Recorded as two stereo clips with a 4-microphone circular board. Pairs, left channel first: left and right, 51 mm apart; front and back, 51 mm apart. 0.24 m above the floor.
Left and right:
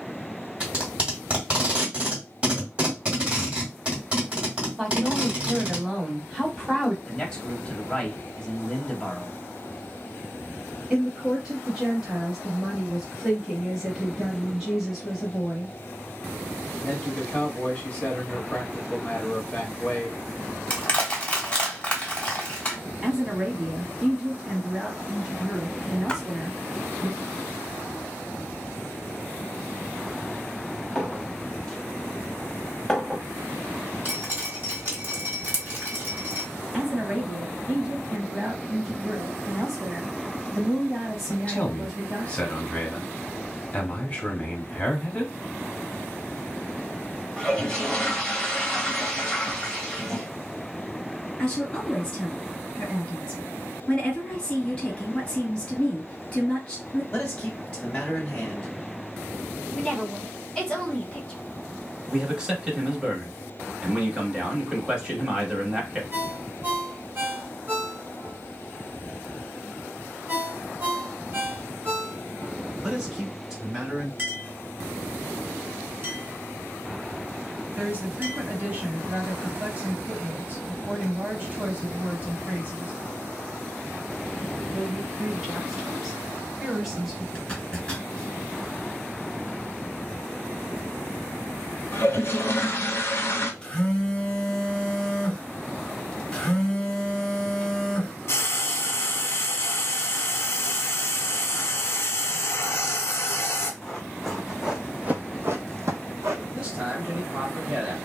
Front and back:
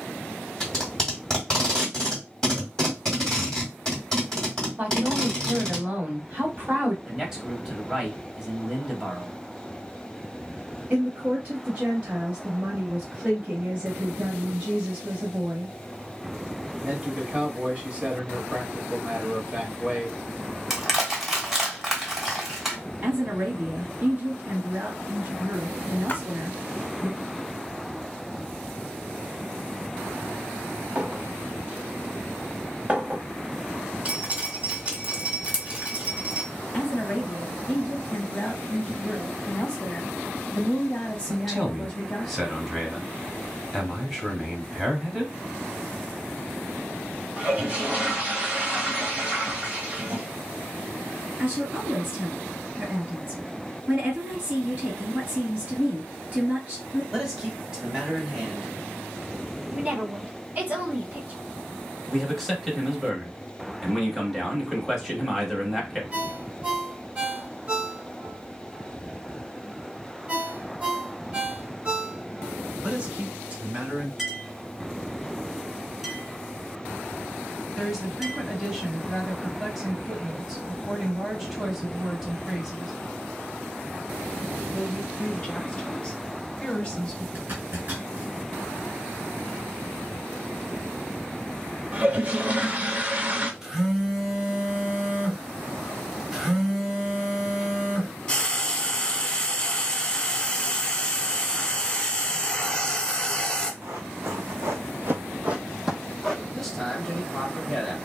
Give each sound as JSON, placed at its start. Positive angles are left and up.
{"t": 0.6, "sound": "tape being pulled", "azimuth_deg": -65, "distance_m": 1.5}
{"t": 4.8, "sound": "a woman speaking", "azimuth_deg": -170, "distance_m": 1.2}
{"t": 7.0, "sound": "a man speaking", "azimuth_deg": 120, "distance_m": 0.9}
{"t": 10.9, "sound": "a woman speaking", "azimuth_deg": -160, "distance_m": 1.0}
{"t": 16.8, "sound": "a man speaking", "azimuth_deg": 140, "distance_m": 1.1}
{"t": 20.7, "sound": "crushing", "azimuth_deg": 105, "distance_m": 1.1}
{"t": 23.0, "sound": "a woman speaking", "azimuth_deg": -155, "distance_m": 1.4}
{"t": 26.1, "sound": "a splash", "azimuth_deg": 25, "distance_m": 0.6}
{"t": 30.9, "sound": "a clink", "azimuth_deg": 170, "distance_m": 1.0}
{"t": 34.0, "sound": "dripping", "azimuth_deg": -130, "distance_m": 1.6}
{"t": 36.7, "sound": "a woman speaking", "azimuth_deg": -10, "distance_m": 1.1}
{"t": 41.3, "sound": "a man speaking", "azimuth_deg": 90, "distance_m": 1.2}
{"t": 47.4, "sound": "a toilet flushing", "azimuth_deg": 160, "distance_m": 1.6}
{"t": 51.4, "sound": "a woman speaking", "azimuth_deg": 140, "distance_m": 1.5}
{"t": 57.1, "sound": "a man speaking", "azimuth_deg": 115, "distance_m": 1.0}
{"t": 59.7, "sound": "a woman speaking", "azimuth_deg": 155, "distance_m": 1.8}
{"t": 62.1, "sound": "a man speaking", "azimuth_deg": -75, "distance_m": 1.0}
{"t": 66.1, "sound": "a ringtone", "azimuth_deg": -125, "distance_m": 1.5}
{"t": 72.8, "sound": "a man speaking", "azimuth_deg": -160, "distance_m": 1.7}
{"t": 74.2, "sound": "a clink", "azimuth_deg": -100, "distance_m": 1.3}
{"t": 77.8, "sound": "a woman speaking", "azimuth_deg": -95, "distance_m": 1.1}
{"t": 84.7, "sound": "a woman speaking", "azimuth_deg": -20, "distance_m": 0.9}
{"t": 87.3, "sound": "a zipper", "azimuth_deg": 155, "distance_m": 1.7}
{"t": 91.9, "sound": "a toilet flushing", "azimuth_deg": 125, "distance_m": 0.6}
{"t": 93.6, "sound": "a phone buzzing", "azimuth_deg": 120, "distance_m": 0.8}
{"t": 98.3, "sound": "frying", "azimuth_deg": 65, "distance_m": 0.6}
{"t": 103.8, "sound": "running footsteps", "azimuth_deg": 170, "distance_m": 1.0}
{"t": 106.5, "sound": "a man speaking", "azimuth_deg": -60, "distance_m": 1.3}